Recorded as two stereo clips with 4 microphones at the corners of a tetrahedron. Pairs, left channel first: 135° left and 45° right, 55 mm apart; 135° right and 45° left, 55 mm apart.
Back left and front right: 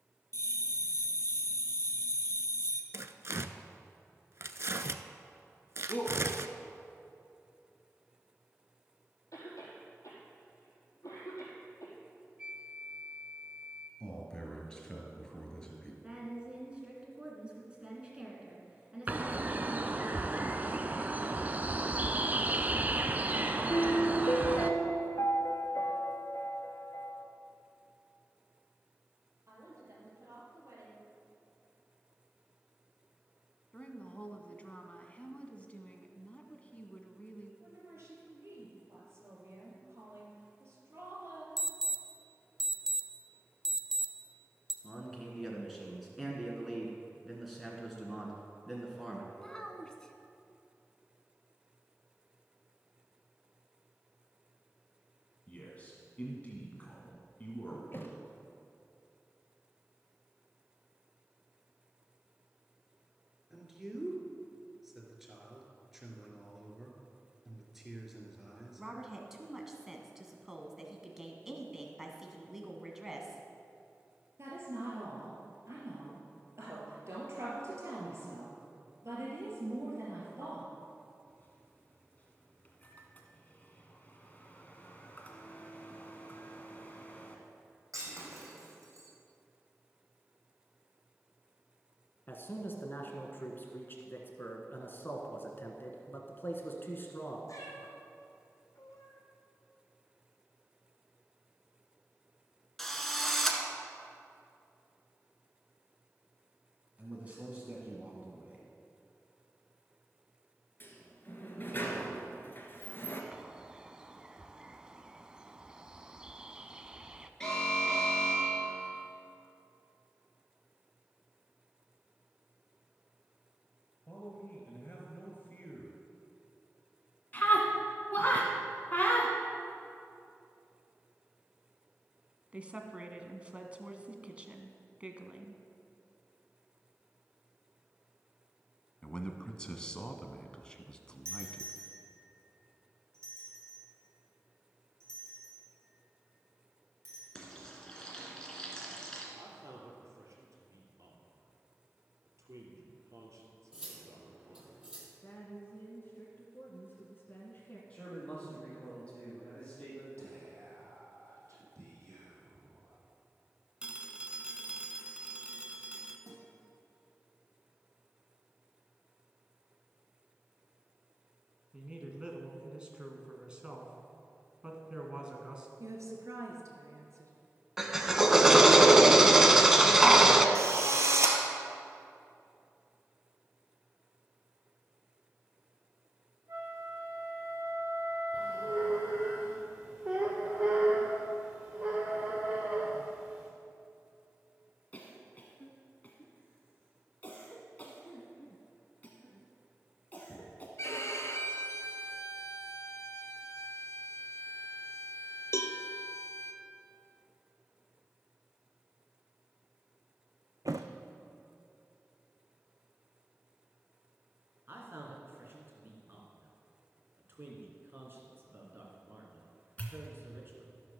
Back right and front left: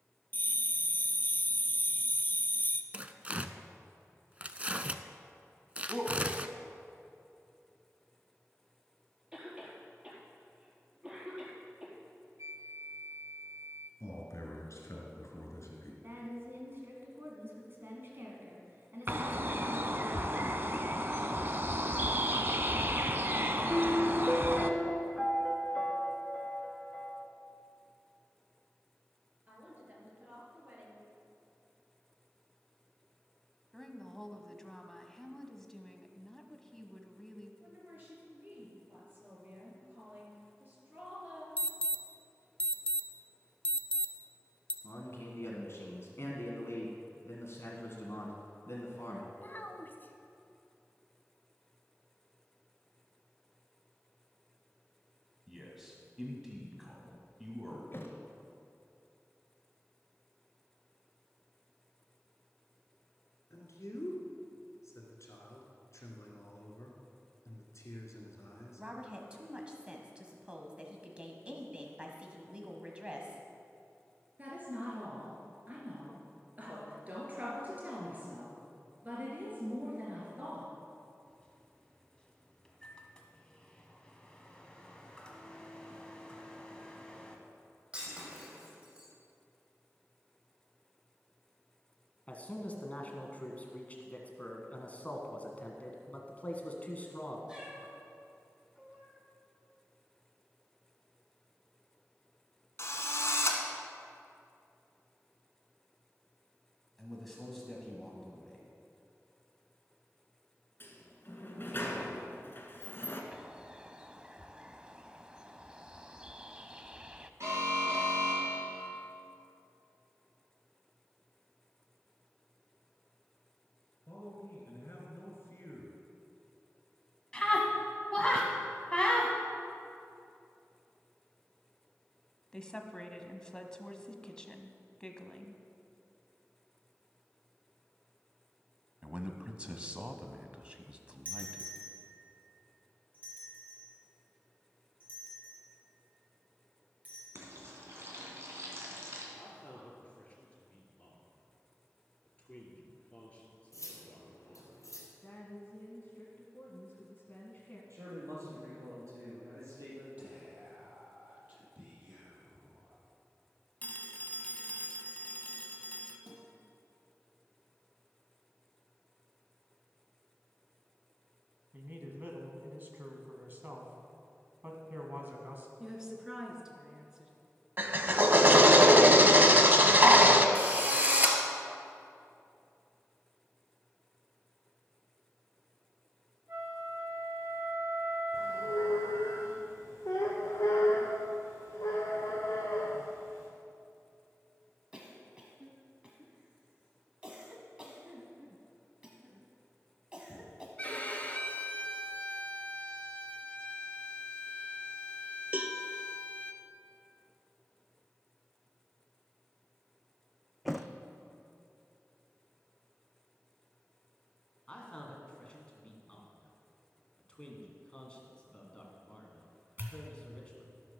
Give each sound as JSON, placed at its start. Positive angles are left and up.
{"t": 0.3, "sound": "a bell", "azimuth_deg": 175, "distance_m": 0.9}
{"t": 2.9, "sound": "tearing paper", "azimuth_deg": -20, "distance_m": 0.6}
{"t": 5.9, "sound": "a shout", "azimuth_deg": 105, "distance_m": 1.9}
{"t": 9.3, "sound": "a cough", "azimuth_deg": 115, "distance_m": 4.5}
{"t": 12.4, "sound": "a flute", "azimuth_deg": 25, "distance_m": 0.6}
{"t": 14.0, "sound": "a man speaking", "azimuth_deg": -150, "distance_m": 2.5}
{"t": 16.0, "sound": "a woman speaking", "azimuth_deg": 15, "distance_m": 2.0}
{"t": 19.1, "sound": "a bird", "azimuth_deg": 5, "distance_m": 0.7}
{"t": 23.7, "sound": "a piano", "azimuth_deg": 140, "distance_m": 0.8}
{"t": 29.5, "sound": "a woman speaking", "azimuth_deg": -10, "distance_m": 4.0}
{"t": 33.7, "sound": "a woman speaking", "azimuth_deg": 150, "distance_m": 1.1}
{"t": 37.6, "sound": "a woman speaking", "azimuth_deg": -5, "distance_m": 4.0}
{"t": 41.6, "sound": "an alarm", "azimuth_deg": -115, "distance_m": 0.7}
{"t": 44.8, "sound": "a man speaking", "azimuth_deg": -135, "distance_m": 1.7}
{"t": 49.3, "sound": "a child speaking", "azimuth_deg": -155, "distance_m": 0.9}
{"t": 55.5, "sound": "a man speaking", "azimuth_deg": 120, "distance_m": 1.7}
{"t": 57.9, "sound": "a thud", "azimuth_deg": 180, "distance_m": 1.5}
{"t": 63.5, "sound": "a man speaking", "azimuth_deg": -130, "distance_m": 2.5}
{"t": 68.8, "sound": "a woman speaking", "azimuth_deg": 20, "distance_m": 1.1}
{"t": 74.4, "sound": "a woman speaking", "azimuth_deg": -15, "distance_m": 3.0}
{"t": 81.3, "sound": "a microwave", "azimuth_deg": 165, "distance_m": 1.6}
{"t": 87.9, "sound": "breaking glass", "azimuth_deg": -25, "distance_m": 5.0}
{"t": 92.3, "sound": "a man speaking", "azimuth_deg": 170, "distance_m": 1.7}
{"t": 97.5, "sound": "a cat meowing", "azimuth_deg": 120, "distance_m": 2.5}
{"t": 102.8, "sound": "a drill", "azimuth_deg": -140, "distance_m": 1.5}
{"t": 107.0, "sound": "a man speaking", "azimuth_deg": -50, "distance_m": 1.8}
{"t": 110.8, "sound": "a sliding door", "azimuth_deg": 180, "distance_m": 1.6}
{"t": 113.3, "sound": "a bird", "azimuth_deg": -5, "distance_m": 0.6}
{"t": 117.4, "sound": "an alarm", "azimuth_deg": 55, "distance_m": 3.0}
{"t": 124.1, "sound": "a man speaking", "azimuth_deg": -175, "distance_m": 2.5}
{"t": 127.3, "sound": "a scream", "azimuth_deg": 160, "distance_m": 1.4}
{"t": 132.5, "sound": "a woman speaking", "azimuth_deg": -80, "distance_m": 1.1}
{"t": 139.0, "sound": "a man speaking", "azimuth_deg": 80, "distance_m": 1.0}
{"t": 141.2, "sound": "a doorbell", "azimuth_deg": -15, "distance_m": 4.0}
{"t": 147.3, "sound": "frying", "azimuth_deg": 60, "distance_m": 2.5}
{"t": 149.3, "sound": "a man speaking", "azimuth_deg": -70, "distance_m": 3.0}
{"t": 153.7, "sound": "cutlery clinking", "azimuth_deg": -120, "distance_m": 2.5}
{"t": 155.2, "sound": "a woman speaking", "azimuth_deg": 170, "distance_m": 1.7}
{"t": 157.9, "sound": "a man speaking", "azimuth_deg": 65, "distance_m": 5.0}
{"t": 160.2, "sound": "whispering", "azimuth_deg": -15, "distance_m": 5.0}
{"t": 163.8, "sound": "a phone ringing", "azimuth_deg": -105, "distance_m": 1.0}
{"t": 166.3, "sound": "a guitar", "azimuth_deg": -25, "distance_m": 4.0}
{"t": 171.7, "sound": "a man speaking", "azimuth_deg": 15, "distance_m": 1.8}
{"t": 175.8, "sound": "a woman speaking", "azimuth_deg": -35, "distance_m": 2.0}
{"t": 177.8, "sound": "a drill", "azimuth_deg": 30, "distance_m": 0.9}
{"t": 180.6, "sound": "a drill", "azimuth_deg": -15, "distance_m": 1.6}
{"t": 186.5, "sound": "a flute", "azimuth_deg": -5, "distance_m": 5.0}
{"t": 188.3, "sound": "a squeak", "azimuth_deg": -115, "distance_m": 3.5}
{"t": 194.9, "sound": "a cough", "azimuth_deg": 105, "distance_m": 1.2}
{"t": 200.8, "sound": "a violin", "azimuth_deg": 160, "distance_m": 0.9}
{"t": 205.5, "sound": "a cowbell", "azimuth_deg": 105, "distance_m": 0.9}
{"t": 210.7, "sound": "a thud", "azimuth_deg": -40, "distance_m": 0.8}
{"t": 214.7, "sound": "a man speaking", "azimuth_deg": -70, "distance_m": 2.5}
{"t": 219.8, "sound": "a pop", "azimuth_deg": 80, "distance_m": 1.8}